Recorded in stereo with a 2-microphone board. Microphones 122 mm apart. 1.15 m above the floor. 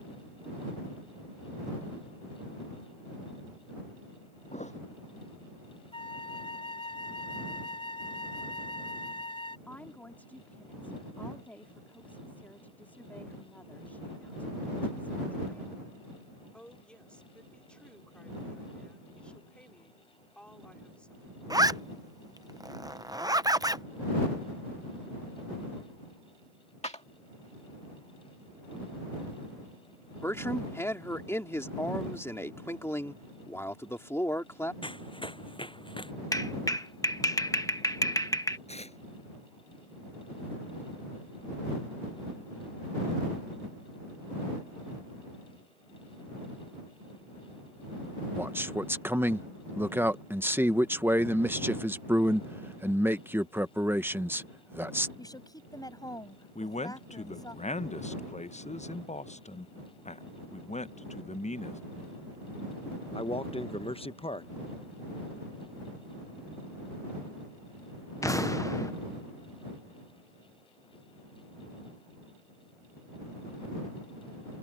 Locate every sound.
4.5 s a thud: 80° left
5.9 s a flute: 55° left (ahead or behind)
9.7 s a woman speaking: 15° left (ahead or behind)
16.5 s a woman speaking: 10° left (ahead or behind)
21.5 s a zipper: 30° right (ahead or behind)
26.8 s a clap: 65° left (ahead or behind)
30.2 s a man speaking: 20° left (ahead or behind)
34.8 s running footsteps: 45° left (ahead or behind)
36.3 s a clap: 30° left (ahead or behind)
38.7 s tearing paper: 65° left (ahead or behind)
48.4 s a man speaking: 20° right (ahead or behind)
55.2 s a woman speaking: 35° left (ahead or behind)
56.5 s a man speaking: 75° left (ahead or behind)
63.1 s a man speaking: 55° left (ahead or behind)
68.2 s an explosion: 25° left (ahead or behind)